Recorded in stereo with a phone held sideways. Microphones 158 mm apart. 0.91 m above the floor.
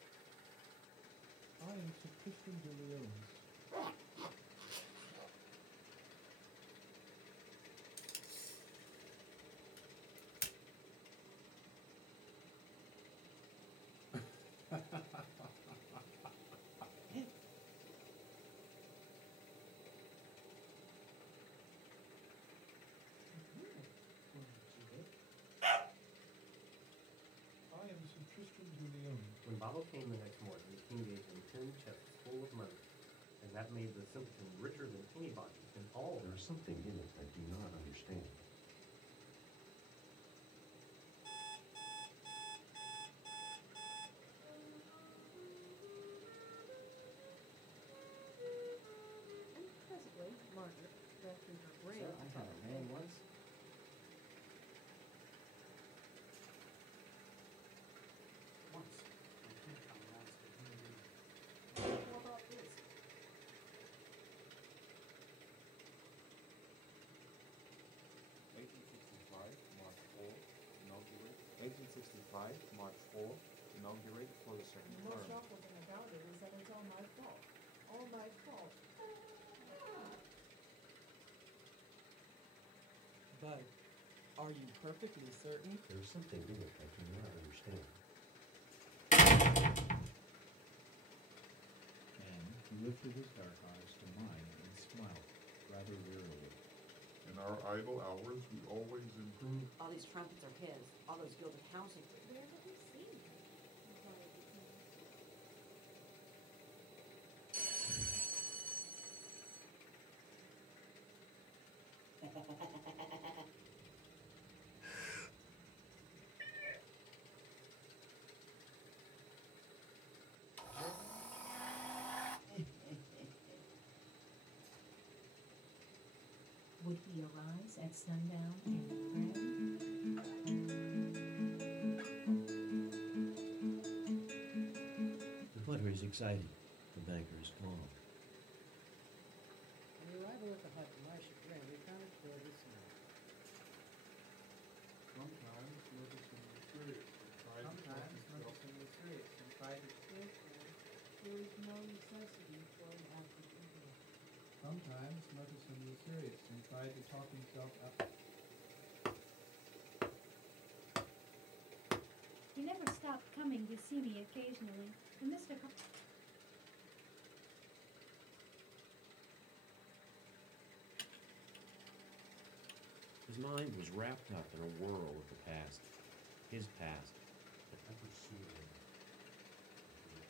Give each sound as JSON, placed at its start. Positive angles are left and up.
{"t": 1.6, "sound": "a man speaking", "side_deg": -25, "distance_m": 0.5}
{"t": 3.7, "sound": "a zipper", "side_deg": -30, "distance_m": 0.9}
{"t": 8.0, "sound": "tape being pulled", "side_deg": 75, "distance_m": 0.9}
{"t": 14.1, "sound": "laughter", "side_deg": 25, "distance_m": 0.5}
{"t": 17.1, "sound": "breathing", "side_deg": -45, "distance_m": 0.7}
{"t": 23.3, "sound": "a woman speaking", "side_deg": -55, "distance_m": 1.8}
{"t": 25.6, "sound": "a dog barking", "side_deg": -45, "distance_m": 0.6}
{"t": 27.7, "sound": "a man speaking", "side_deg": -65, "distance_m": 2.5}
{"t": 29.4, "sound": "a man speaking", "side_deg": -10, "distance_m": 1.0}
{"t": 36.2, "sound": "a man speaking", "side_deg": 30, "distance_m": 1.0}
{"t": 41.2, "sound": "an alarm clock", "side_deg": 30, "distance_m": 1.2}
{"t": 44.2, "sound": "a flute", "side_deg": -55, "distance_m": 2.0}
{"t": 49.5, "sound": "a woman speaking", "side_deg": 15, "distance_m": 0.7}
{"t": 51.9, "sound": "a man speaking", "side_deg": -5, "distance_m": 2.0}
{"t": 58.7, "sound": "a man speaking", "side_deg": -5, "distance_m": 1.5}
{"t": 61.8, "sound": "a gunshot", "side_deg": -45, "distance_m": 1.5}
{"t": 68.5, "sound": "a man speaking", "side_deg": 35, "distance_m": 0.6}
{"t": 71.6, "sound": "a man speaking", "side_deg": 25, "distance_m": 0.6}
{"t": 74.8, "sound": "a woman speaking", "side_deg": -55, "distance_m": 1.5}
{"t": 79.0, "sound": "a squeak", "side_deg": -65, "distance_m": 2.5}
{"t": 83.3, "sound": "a woman speaking", "side_deg": -40, "distance_m": 0.6}
{"t": 85.9, "sound": "a man speaking", "side_deg": -45, "distance_m": 1.6}
{"t": 89.1, "sound": "a door slam", "side_deg": 50, "distance_m": 0.8}
{"t": 92.2, "sound": "a man speaking", "side_deg": 50, "distance_m": 0.6}
{"t": 97.2, "sound": "a man speaking", "side_deg": -15, "distance_m": 1.0}
{"t": 99.8, "sound": "a woman speaking", "side_deg": -25, "distance_m": 1.0}
{"t": 102.1, "sound": "a woman speaking", "side_deg": -40, "distance_m": 1.6}
{"t": 107.5, "sound": "a bell", "side_deg": -65, "distance_m": 0.7}
{"t": 112.2, "sound": "laughter", "side_deg": -65, "distance_m": 2.0}
{"t": 113.6, "sound": "breathing", "side_deg": -5, "distance_m": 2.0}
{"t": 116.4, "sound": "a cat meowing", "side_deg": -25, "distance_m": 1.2}
{"t": 120.6, "sound": "a blender", "side_deg": 10, "distance_m": 0.8}
{"t": 122.5, "sound": "laughter", "side_deg": 15, "distance_m": 1.6}
{"t": 126.8, "sound": "a woman speaking", "side_deg": 40, "distance_m": 0.8}
{"t": 128.7, "sound": "a guitar", "side_deg": 5, "distance_m": 1.4}
{"t": 135.5, "sound": "a man speaking", "side_deg": -60, "distance_m": 0.8}
{"t": 140.0, "sound": "a man speaking", "side_deg": -65, "distance_m": 0.6}
{"t": 145.1, "sound": "a man speaking", "side_deg": -75, "distance_m": 2.0}
{"t": 147.6, "sound": "a man speaking", "side_deg": -20, "distance_m": 1.3}
{"t": 150.1, "sound": "a woman speaking", "side_deg": -50, "distance_m": 1.7}
{"t": 154.6, "sound": "a man speaking", "side_deg": 65, "distance_m": 1.3}
{"t": 158.0, "sound": "chopping", "side_deg": 0, "distance_m": 0.8}
{"t": 162.6, "sound": "a woman speaking", "side_deg": -45, "distance_m": 0.9}
{"t": 165.8, "sound": "a camera shutter", "side_deg": -45, "distance_m": 1.4}
{"t": 171.0, "sound": "typing on a keyboard", "side_deg": 65, "distance_m": 0.5}
{"t": 173.3, "sound": "a man speaking", "side_deg": -60, "distance_m": 0.5}
{"t": 177.9, "sound": "a man speaking", "side_deg": 0, "distance_m": 1.9}